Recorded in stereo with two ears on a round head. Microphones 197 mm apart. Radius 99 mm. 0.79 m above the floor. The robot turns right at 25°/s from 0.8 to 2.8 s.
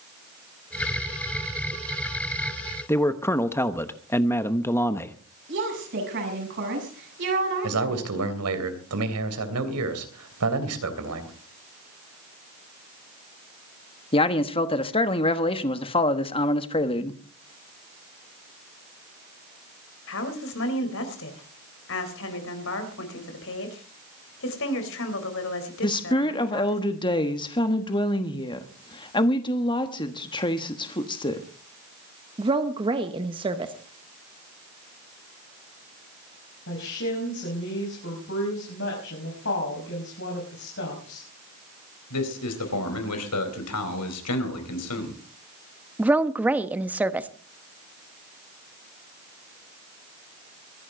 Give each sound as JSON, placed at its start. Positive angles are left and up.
{"t": 2.9, "sound": "a man speaking", "side_deg": 10, "distance_m": 0.9}
{"t": 5.5, "sound": "a woman speaking", "side_deg": -55, "distance_m": 7.5}
{"t": 7.6, "sound": "a man speaking", "side_deg": -80, "distance_m": 3.0}
{"t": 14.1, "sound": "a man speaking", "side_deg": 25, "distance_m": 1.2}
{"t": 20.1, "sound": "a woman speaking", "side_deg": 65, "distance_m": 4.0}
{"t": 25.8, "sound": "a woman speaking", "side_deg": 20, "distance_m": 1.3}
{"t": 32.4, "sound": "a woman speaking", "side_deg": -25, "distance_m": 1.0}
{"t": 36.7, "sound": "a woman speaking", "side_deg": 55, "distance_m": 5.5}
{"t": 42.1, "sound": "a man speaking", "side_deg": 80, "distance_m": 4.0}
{"t": 46.0, "sound": "a woman speaking", "side_deg": -5, "distance_m": 0.9}